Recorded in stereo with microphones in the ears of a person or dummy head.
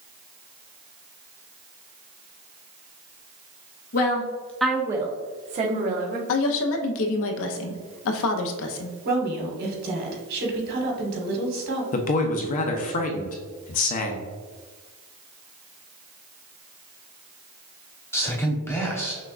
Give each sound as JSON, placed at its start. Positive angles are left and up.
{"t": 3.9, "sound": "a woman speaking", "side_deg": 40, "distance_m": 0.6}
{"t": 6.3, "sound": "a woman speaking", "side_deg": 70, "distance_m": 0.6}
{"t": 9.1, "sound": "a woman speaking", "side_deg": -55, "distance_m": 1.4}
{"t": 11.9, "sound": "a man speaking", "side_deg": 40, "distance_m": 0.5}
{"t": 18.1, "sound": "a man speaking", "side_deg": 15, "distance_m": 0.9}